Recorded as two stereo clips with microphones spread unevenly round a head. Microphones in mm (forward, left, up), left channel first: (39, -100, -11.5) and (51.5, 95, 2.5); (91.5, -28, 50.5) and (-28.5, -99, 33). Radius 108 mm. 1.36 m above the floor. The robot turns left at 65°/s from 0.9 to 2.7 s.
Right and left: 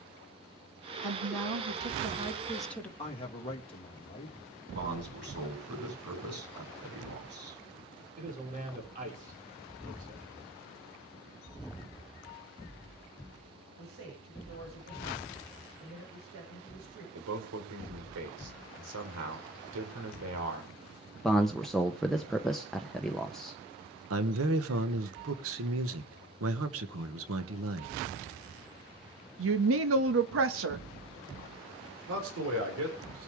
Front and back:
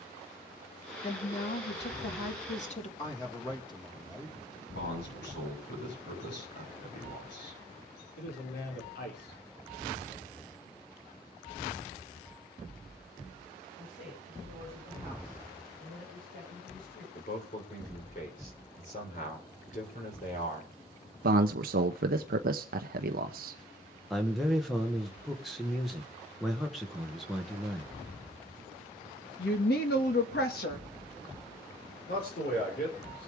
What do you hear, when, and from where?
1.0 s a woman speaking: 100° left, 2 m; by 2.9 s 10° right, 2 m
3.0 s a man speaking: 30° right, 2.0 m
4.7 s a man speaking: 55° left, 8.5 m
8.2 s a man speaking: 35° left, 5 m
13.8 s a man speaking: 70° left, 7 m
17.1 s a man speaking: 85° left, 4 m
21.2 s a man speaking: 175° left, 0.7 m
24.1 s a man speaking: 120° left, 1.2 m
29.4 s a woman speaking: 70° left, 1.7 m
32.1 s a man speaking: 70° left, 4.5 m